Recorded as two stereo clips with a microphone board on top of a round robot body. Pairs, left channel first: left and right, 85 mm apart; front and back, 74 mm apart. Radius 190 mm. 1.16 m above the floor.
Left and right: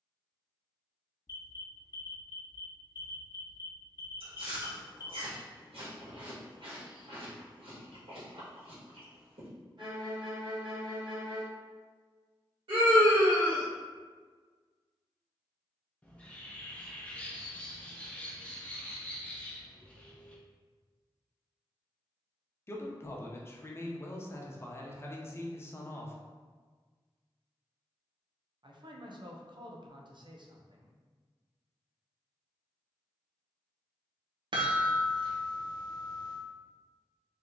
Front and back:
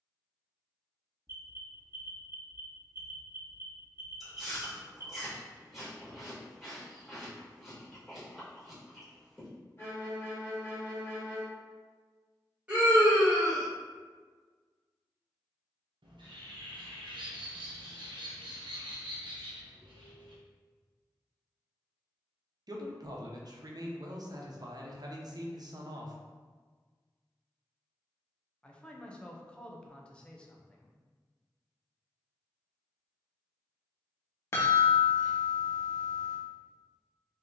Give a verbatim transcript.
Fyodor Pavlovich remained well satisfied at having seen his son off. I find myself called upon to say something.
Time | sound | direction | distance
1.3 | an alarm | 130° left | 0.7 m
4.2 | chewing | 90° right | 1.9 m
9.8 | a violin | 60° right | 1.9 m
12.7 | a scream | 110° right | 1.5 m
16.0 | a bird | 170° left | 0.6 m
22.7 | a man speaking | 150° left | 0.8 m
28.6 | a man speaking | 75° right | 0.9 m
34.5 | a chime | 60° right | 0.7 m